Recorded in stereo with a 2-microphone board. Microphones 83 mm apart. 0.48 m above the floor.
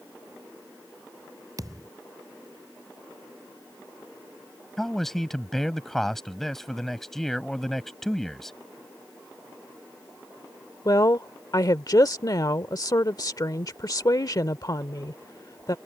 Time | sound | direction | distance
1.6 | a thud | 45° right (ahead or behind) | ?
4.8 | a man speaking | 5° left (ahead or behind) | ?
10.8 | a woman speaking | 50° left (ahead or behind) | ?